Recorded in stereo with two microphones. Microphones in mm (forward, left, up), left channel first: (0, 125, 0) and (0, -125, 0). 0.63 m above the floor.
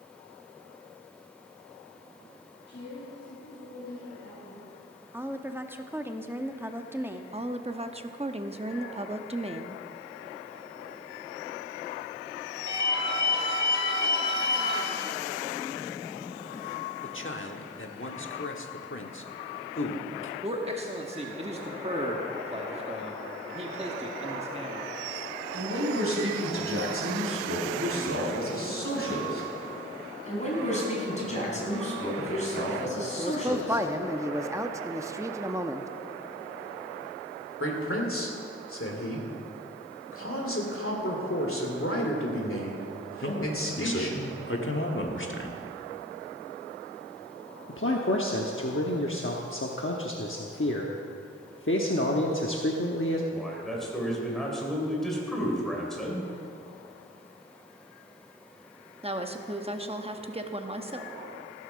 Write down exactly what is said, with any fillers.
All LibriVox recordings are in the public domain. All LibriVox recordings are in the public domain. The child that once caressed the prince. Who? Your Excellency, it is the bird, replied his guardian. He placed it in his hand. And when you were speaking to Jackson, you spoke of yourself as a socialist. And when you were speaking to Jackson, you spoke of yourself as a socialist. It was close by him, and he was out in the street in a moment. Great Prince, said he, cause a copper horse and rider to be made. No, and station. I cannot understand. Apply horses to ridding yourself of self-consciousness and fear. Face an audience as frequently as... Why, that story's been absolutely disproved, Ranson. Now I suppose I shall have to get one myself.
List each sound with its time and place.
2.7 s a woman speaking: 45° left (ahead or behind), 4.5 m
5.1 s a woman speaking: 10° right (ahead or behind), 0.8 m
7.3 s a woman speaking: 25° right (ahead or behind), 0.7 m
12.7 s a ringtone: 45° right (ahead or behind), 3 m
17.0 s a man speaking: 55° left (ahead or behind), 1.3 m
20.4 s a man speaking: 25° right (ahead or behind), 1.2 m
25.5 s a man speaking: 60° right (ahead or behind), 3.5 m
30.3 s a man speaking: 30° left (ahead or behind), 4 m
33.2 s a man speaking: 10° right (ahead or behind), 0.6 m
37.6 s a man speaking: 60° left (ahead or behind), 2.5 m
43.2 s a man speaking: 50° left (ahead or behind), 1.6 m
47.7 s a man speaking: 55° left (ahead or behind), 1.0 m
53.3 s a man speaking: centre (ahead or behind), 3 m
59.0 s a woman speaking: 25° right (ahead or behind), 0.8 m